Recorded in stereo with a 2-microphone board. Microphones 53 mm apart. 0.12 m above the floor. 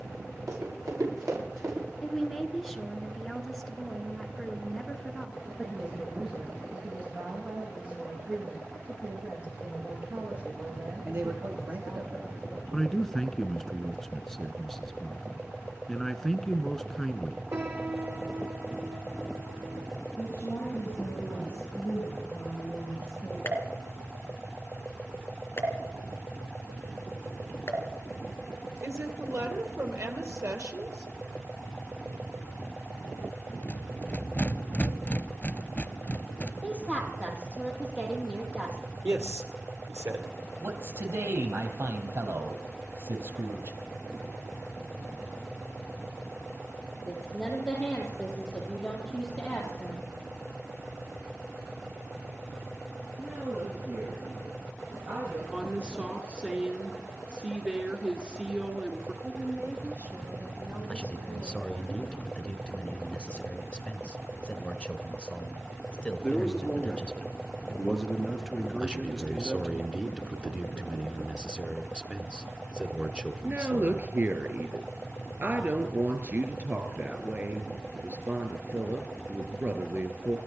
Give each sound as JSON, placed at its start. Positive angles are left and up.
{"t": 0.5, "sound": "running footsteps", "side_deg": -80, "distance_m": 9.5}
{"t": 2.0, "sound": "a woman speaking", "side_deg": 0, "distance_m": 2.0}
{"t": 5.6, "sound": "a woman speaking", "side_deg": -25, "distance_m": 8.5}
{"t": 11.1, "sound": "a man speaking", "side_deg": -55, "distance_m": 3.0}
{"t": 12.7, "sound": "a man speaking", "side_deg": 5, "distance_m": 1.2}
{"t": 17.5, "sound": "a piano", "side_deg": -75, "distance_m": 4.5}
{"t": 20.2, "sound": "a woman speaking", "side_deg": 45, "distance_m": 8.0}
{"t": 23.4, "sound": "a pop", "side_deg": 50, "distance_m": 2.5}
{"t": 28.8, "sound": "a woman speaking", "side_deg": -60, "distance_m": 2.5}
{"t": 33.6, "sound": "a rattle", "side_deg": 30, "distance_m": 0.6}
{"t": 36.6, "sound": "a woman speaking", "side_deg": -25, "distance_m": 4.5}
{"t": 39.0, "sound": "a man speaking", "side_deg": -60, "distance_m": 2.5}
{"t": 40.6, "sound": "a man speaking", "side_deg": -60, "distance_m": 3.5}
{"t": 47.0, "sound": "a woman speaking", "side_deg": 15, "distance_m": 4.0}
{"t": 53.2, "sound": "a woman speaking", "side_deg": -45, "distance_m": 8.5}
{"t": 55.5, "sound": "a woman speaking", "side_deg": -20, "distance_m": 1.8}
{"t": 59.2, "sound": "a woman speaking", "side_deg": -45, "distance_m": 3.5}
{"t": 60.9, "sound": "a man speaking", "side_deg": 20, "distance_m": 1.1}
{"t": 66.2, "sound": "a man speaking", "side_deg": 0, "distance_m": 2.5}
{"t": 68.8, "sound": "a man speaking", "side_deg": -20, "distance_m": 1.1}
{"t": 73.4, "sound": "a woman speaking", "side_deg": -40, "distance_m": 2.5}